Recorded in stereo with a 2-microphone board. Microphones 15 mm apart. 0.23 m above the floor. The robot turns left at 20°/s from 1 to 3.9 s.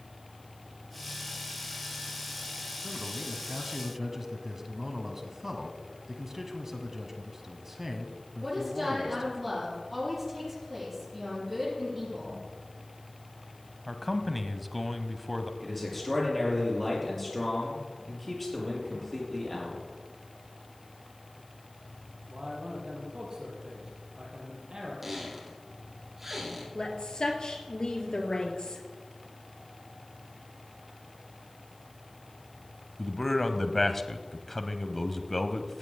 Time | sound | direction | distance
2.8 | a man speaking | 35° right (ahead or behind) | 1.9 m
8.4 | a woman speaking | 5° right (ahead or behind) | 7.5 m
13.9 | a man speaking | 5° right (ahead or behind) | 1.0 m
15.6 | a man speaking | 5° left (ahead or behind) | 6 m
22.3 | a man speaking | 60° right (ahead or behind) | 5.5 m
25.0 | a squeak | 20° right (ahead or behind) | 4.5 m
26.8 | a woman speaking | 65° left (ahead or behind) | 3.5 m
33.0 | a man speaking | 10° left (ahead or behind) | 1.0 m